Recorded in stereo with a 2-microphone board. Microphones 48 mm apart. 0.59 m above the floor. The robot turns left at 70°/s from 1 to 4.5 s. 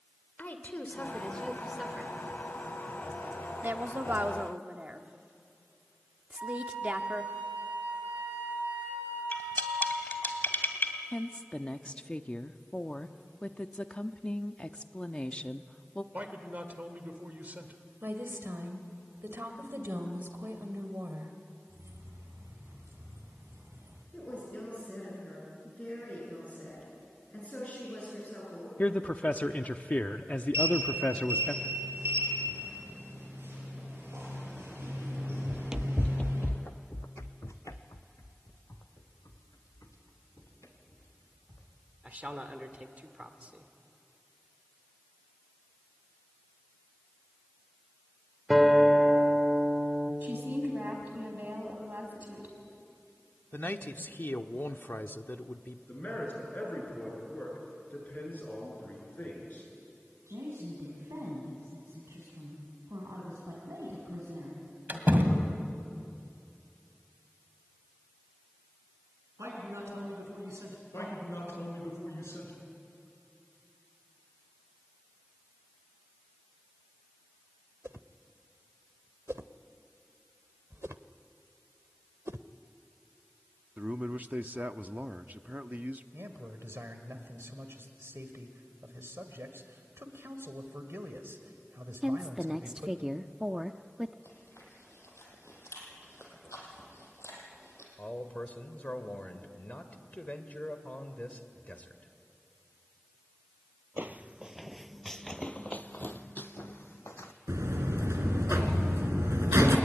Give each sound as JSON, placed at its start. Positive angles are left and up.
{"t": 0.4, "sound": "a woman speaking", "azimuth_deg": 45, "distance_m": 2.5}
{"t": 3.6, "sound": "a woman speaking", "side_deg": -45, "distance_m": 1.2}
{"t": 6.3, "sound": "a flute", "side_deg": -35, "distance_m": 10.0}
{"t": 9.3, "sound": "cutlery clinking", "side_deg": 40, "distance_m": 2.5}
{"t": 11.1, "sound": "a woman speaking", "side_deg": 25, "distance_m": 0.9}
{"t": 16.1, "sound": "a man speaking", "side_deg": -35, "distance_m": 2.5}
{"t": 18.0, "sound": "a woman speaking", "side_deg": -50, "distance_m": 2.5}
{"t": 21.7, "sound": "keys jangling", "side_deg": -60, "distance_m": 3.5}
{"t": 24.1, "sound": "a woman speaking", "side_deg": 30, "distance_m": 8.5}
{"t": 28.8, "sound": "a man speaking", "side_deg": 35, "distance_m": 0.7}
{"t": 30.5, "sound": "a sliding door", "side_deg": -60, "distance_m": 7.5}
{"t": 35.5, "sound": "running footsteps", "side_deg": -35, "distance_m": 0.7}
{"t": 42.0, "sound": "a man speaking", "side_deg": -30, "distance_m": 1.5}
{"t": 48.5, "sound": "a guitar", "side_deg": 0, "distance_m": 2.5}
{"t": 50.2, "sound": "a woman speaking", "side_deg": -40, "distance_m": 5.0}
{"t": 53.5, "sound": "a man speaking", "side_deg": 50, "distance_m": 1.1}
{"t": 55.9, "sound": "a man speaking", "side_deg": 35, "distance_m": 8.0}
{"t": 60.3, "sound": "a woman speaking", "side_deg": -80, "distance_m": 5.0}
{"t": 64.9, "sound": "a door slam", "side_deg": -40, "distance_m": 2.5}
{"t": 69.4, "sound": "a man speaking", "side_deg": -75, "distance_m": 7.5}
{"t": 70.9, "sound": "a man speaking", "side_deg": 60, "distance_m": 7.5}
{"t": 77.8, "sound": "a whoosh", "side_deg": -65, "distance_m": 0.7}
{"t": 83.8, "sound": "a man speaking", "side_deg": -35, "distance_m": 0.7}
{"t": 86.1, "sound": "a man speaking", "side_deg": -55, "distance_m": 2.0}
{"t": 92.0, "sound": "a woman speaking", "side_deg": -15, "distance_m": 0.6}
{"t": 94.2, "sound": "chewing", "side_deg": 65, "distance_m": 5.0}
{"t": 98.0, "sound": "a man speaking", "side_deg": 30, "distance_m": 2.0}
{"t": 104.0, "sound": "footsteps", "side_deg": -45, "distance_m": 0.9}
{"t": 107.5, "sound": "a buzzer", "side_deg": -70, "distance_m": 2.5}